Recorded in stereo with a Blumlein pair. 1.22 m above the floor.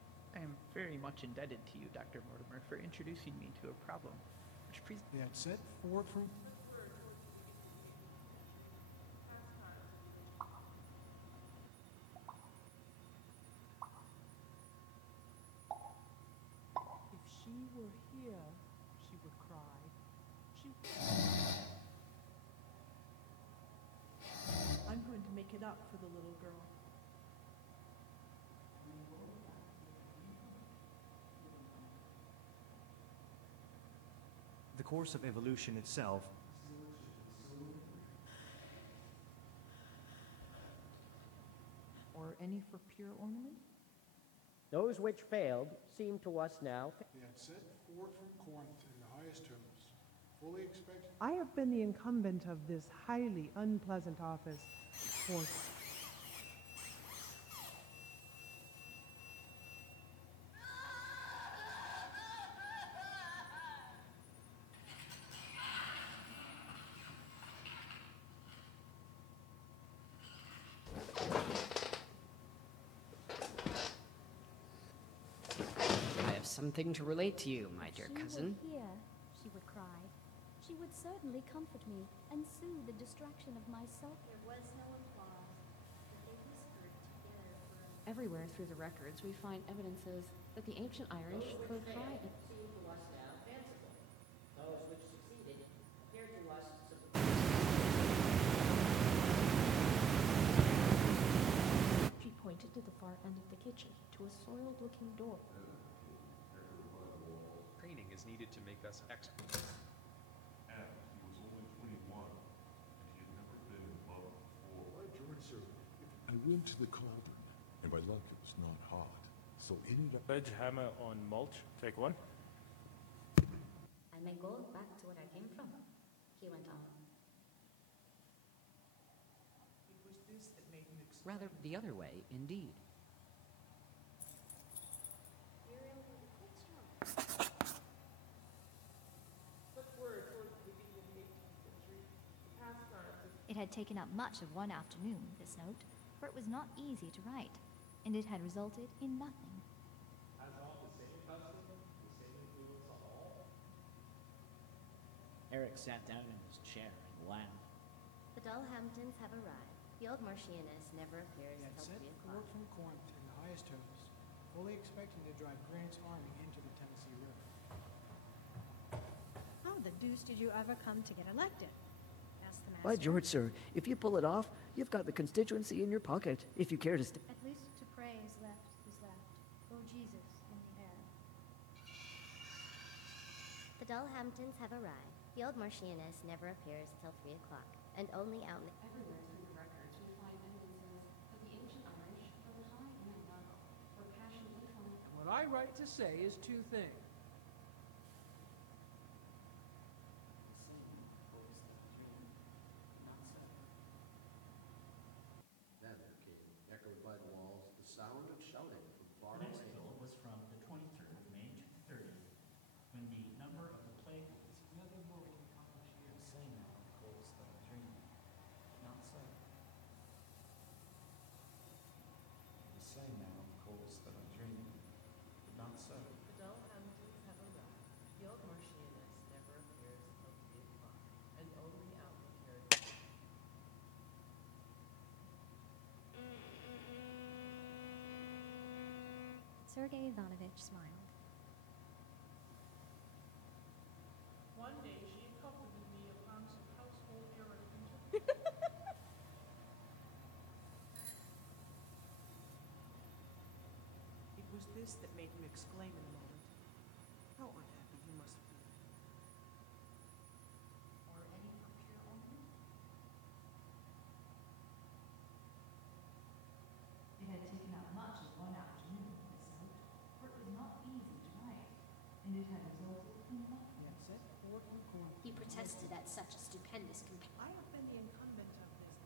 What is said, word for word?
I am very much indebted to you, Doctor Mortimer, for introducing me to a problem. Which pre- That's set forward from... If she were here, she would cry. She... I'm going to make it up for the little girl. The course of evolution itself or any for pure ornament? Those which failed seem to us now. They had set forth from Corinth in the highest terms, fully expected. I have been the incumbent of this highly unpleasant office for something to relate to you, my dear cousin. She were here, she would cry. She would certainly comfort me and soothe the distraction of my soul. There was no applause, but they whispered together for a... Everywhere through the records, we find evidences that the ancient Irish proved high in... seem to us now fanciful. Those which succeeded appear to us to... She pointed to the far end of the kitchen, to a soiled-looking door. Training is needed to make us experts. And he was only twenty-one, and he had never been in love before. By George, sir, I went to the cauldron, and by luck it was not hot, so ended up... Sledgehammer on mulch, take one. I may go back to where I came from, he went on. It was this that made him explain. Rather, the other way, indeed. It had taken up much of one afternoon, this note, for it was not easy to write, and it had resulted in nothing. Has all the same custom, the same influence on all? Eric sat down in his chair and laughed. The Dullhamptons have arrived. The old Marchioness never appears until three o'clock. Forward from Corinth in the highest terms, fully expecting to drive Grant's army into the Tennessee River. How the deuce did you ever come to get elected? Asked the master. By George, sir, if you pull it off, you've got the constituency in your pocket, if you care to st- At least to pray is left is left. Lord Jesus in the air. The Dullhamptons have arrived. The old Marchioness never appears till three o'clock, and only out in the... Everywhere through the records we find evidences that the ancient Irish were high in the level, were passionately fond. What I write to say is two things. Then there came, echoed by the walls, the sound of shouting from far away. The next bill was from the twenty-third of May, two thirty, when the number of the plague was rather more than accomplished here. The same now closed the dream. Not so. The same now closed the dream. Not so. The Dullhamptons have arrived. The old Marchioness never appears until three o'clock, and only out in the carriage. Sergei Ivanovich smiled. One day she accompanied me upon some household errands. It was this that made him exclaim in a moment, how unhappy he must be. Or any for pure ornament? It had taken up much of one afternoon, this note, for it was not easy to write, and it had resulted in nothing. He protested at such a stupendous companion. I have been the incumbent of this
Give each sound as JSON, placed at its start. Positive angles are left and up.
{"t": 0.3, "sound": "a man speaking", "azimuth_deg": -10, "distance_m": 1.0}
{"t": 5.1, "sound": "a man speaking", "azimuth_deg": 60, "distance_m": 0.9}
{"t": 6.4, "sound": "a woman speaking", "azimuth_deg": 70, "distance_m": 3.0}
{"t": 10.4, "sound": "a pop", "azimuth_deg": -30, "distance_m": 2.0}
{"t": 17.1, "sound": "a woman speaking", "azimuth_deg": -5, "distance_m": 1.2}
{"t": 20.8, "sound": "snoring", "azimuth_deg": 55, "distance_m": 2.0}
{"t": 24.9, "sound": "a woman speaking", "azimuth_deg": -35, "distance_m": 1.8}
{"t": 28.7, "sound": "a woman speaking", "azimuth_deg": 0, "distance_m": 9.5}
{"t": 34.7, "sound": "a man speaking", "azimuth_deg": -50, "distance_m": 0.8}
{"t": 36.5, "sound": "a man speaking", "azimuth_deg": 0, "distance_m": 10.0}
{"t": 38.3, "sound": "whispering", "azimuth_deg": 60, "distance_m": 3.0}
{"t": 42.1, "sound": "a woman speaking", "azimuth_deg": 10, "distance_m": 1.2}
{"t": 44.7, "sound": "a man speaking", "azimuth_deg": 35, "distance_m": 0.5}
{"t": 47.1, "sound": "a man speaking", "azimuth_deg": -10, "distance_m": 4.0}
{"t": 51.2, "sound": "a woman speaking", "azimuth_deg": -20, "distance_m": 0.5}
{"t": 54.5, "sound": "a squeak", "azimuth_deg": 40, "distance_m": 5.0}
{"t": 60.5, "sound": "crying", "azimuth_deg": 20, "distance_m": 4.5}
{"t": 64.7, "sound": "a sliding door", "azimuth_deg": 35, "distance_m": 8.0}
{"t": 70.9, "sound": "a squeak", "azimuth_deg": 25, "distance_m": 0.5}
{"t": 76.2, "sound": "a man speaking", "azimuth_deg": -5, "distance_m": 1.1}
{"t": 77.8, "sound": "a woman speaking", "azimuth_deg": 20, "distance_m": 0.8}
{"t": 84.3, "sound": "a woman speaking", "azimuth_deg": -50, "distance_m": 3.5}
{"t": 88.1, "sound": "a woman speaking", "azimuth_deg": 10, "distance_m": 1.5}
{"t": 91.3, "sound": "a man speaking", "azimuth_deg": -50, "distance_m": 5.0}
{"t": 97.2, "sound": "a hiss", "azimuth_deg": -20, "distance_m": 0.6}
{"t": 102.2, "sound": "a woman speaking", "azimuth_deg": 30, "distance_m": 2.0}
{"t": 105.5, "sound": "a man speaking", "azimuth_deg": -25, "distance_m": 9.5}
{"t": 107.8, "sound": "a man speaking", "azimuth_deg": 5, "distance_m": 1.9}
{"t": 109.4, "sound": "a door slam", "azimuth_deg": 35, "distance_m": 3.5}
{"t": 110.7, "sound": "a man speaking", "azimuth_deg": -25, "distance_m": 9.5}
{"t": 114.9, "sound": "a man speaking", "azimuth_deg": -5, "distance_m": 4.5}
{"t": 116.3, "sound": "a man speaking", "azimuth_deg": 70, "distance_m": 0.6}
{"t": 120.3, "sound": "hammering", "azimuth_deg": 50, "distance_m": 0.6}
{"t": 124.1, "sound": "a woman speaking", "azimuth_deg": 30, "distance_m": 4.0}
{"t": 129.9, "sound": "a woman speaking", "azimuth_deg": -15, "distance_m": 5.5}
{"t": 131.2, "sound": "a man speaking", "azimuth_deg": -20, "distance_m": 0.8}
{"t": 134.2, "sound": "keys jangling", "azimuth_deg": 60, "distance_m": 1.7}
{"t": 135.7, "sound": "a woman speaking", "azimuth_deg": 5, "distance_m": 5.0}
{"t": 137.0, "sound": "writing", "azimuth_deg": -45, "distance_m": 0.5}
{"t": 139.8, "sound": "a woman speaking", "azimuth_deg": 25, "distance_m": 3.5}
{"t": 143.5, "sound": "a woman speaking", "azimuth_deg": 15, "distance_m": 0.9}
{"t": 150.4, "sound": "a man speaking", "azimuth_deg": -50, "distance_m": 4.5}
{"t": 155.5, "sound": "a man speaking", "azimuth_deg": -55, "distance_m": 1.2}
{"t": 158.4, "sound": "a woman speaking", "azimuth_deg": 45, "distance_m": 1.6}
{"t": 161.6, "sound": "a man speaking", "azimuth_deg": 50, "distance_m": 1.9}
{"t": 167.7, "sound": "running footsteps", "azimuth_deg": -5, "distance_m": 6.0}
{"t": 169.6, "sound": "a woman speaking", "azimuth_deg": 65, "distance_m": 0.6}
{"t": 172.8, "sound": "a man speaking", "azimuth_deg": 20, "distance_m": 0.5}
{"t": 177.3, "sound": "a woman speaking", "azimuth_deg": -40, "distance_m": 1.8}
{"t": 181.8, "sound": "cutlery clinking", "azimuth_deg": 0, "distance_m": 3.5}
{"t": 183.8, "sound": "a woman speaking", "azimuth_deg": 45, "distance_m": 0.8}
{"t": 188.8, "sound": "a woman speaking", "azimuth_deg": -45, "distance_m": 9.0}
{"t": 195.1, "sound": "a woman speaking", "azimuth_deg": -65, "distance_m": 0.7}
{"t": 200.4, "sound": "a man speaking", "azimuth_deg": 65, "distance_m": 3.5}
{"t": 205.8, "sound": "a man speaking", "azimuth_deg": -65, "distance_m": 3.0}
{"t": 209.3, "sound": "a man speaking", "azimuth_deg": 5, "distance_m": 9.5}
{"t": 214.5, "sound": "a man speaking", "azimuth_deg": 15, "distance_m": 7.5}
{"t": 216.0, "sound": "a man speaking", "azimuth_deg": 15, "distance_m": 4.5}
{"t": 222.6, "sound": "a man speaking", "azimuth_deg": 20, "distance_m": 6.5}
{"t": 226.3, "sound": "a woman speaking", "azimuth_deg": 10, "distance_m": 7.0}
{"t": 232.7, "sound": "a clap", "azimuth_deg": 35, "distance_m": 0.8}
{"t": 236.1, "sound": "a violin", "azimuth_deg": 55, "distance_m": 0.6}
{"t": 239.7, "sound": "a woman speaking", "azimuth_deg": -45, "distance_m": 0.6}
{"t": 244.6, "sound": "a woman speaking", "azimuth_deg": -35, "distance_m": 5.5}
{"t": 248.1, "sound": "a giggle", "azimuth_deg": 15, "distance_m": 0.6}
{"t": 250.9, "sound": "a bicycle bell", "azimuth_deg": -50, "distance_m": 6.0}
{"t": 254.4, "sound": "a woman speaking", "azimuth_deg": -35, "distance_m": 2.0}
{"t": 261.1, "sound": "a woman speaking", "azimuth_deg": 25, "distance_m": 8.0}
{"t": 267.2, "sound": "a woman speaking", "azimuth_deg": 5, "distance_m": 8.5}
{"t": 273.8, "sound": "a man speaking", "azimuth_deg": 65, "distance_m": 1.2}
{"t": 275.2, "sound": "a woman speaking", "azimuth_deg": 30, "distance_m": 3.0}
{"t": 277.4, "sound": "a woman speaking", "azimuth_deg": -70, "distance_m": 1.4}